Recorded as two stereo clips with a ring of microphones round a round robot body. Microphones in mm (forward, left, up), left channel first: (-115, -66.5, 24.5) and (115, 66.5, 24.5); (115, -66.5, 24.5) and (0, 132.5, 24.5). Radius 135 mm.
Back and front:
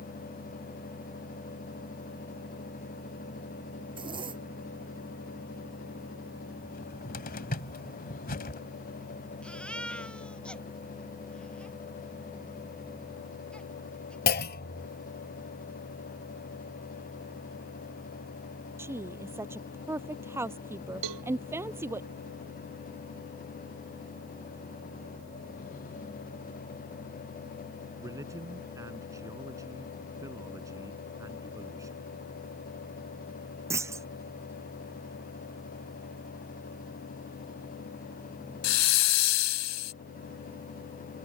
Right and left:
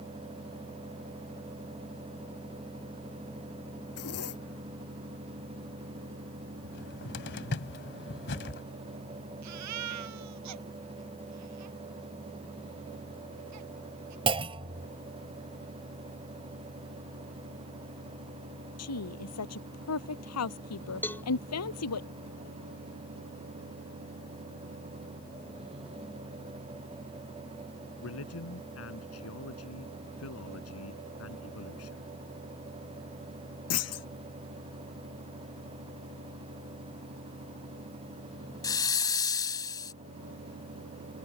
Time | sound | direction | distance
3.9 | a zipper | 45° right | ?
6.6 | a cupboard door | 95° right | ?
9.4 | a baby crying | 125° left | ?
14.3 | a clunk | straight behind | ?
18.8 | a woman speaking | 50° right | ?
21.0 | a cowbell | 20° left | ?
28.0 | a man speaking | 50° right | ?
33.7 | a clunk | 50° right | ?
38.6 | a hiss | 135° right | ?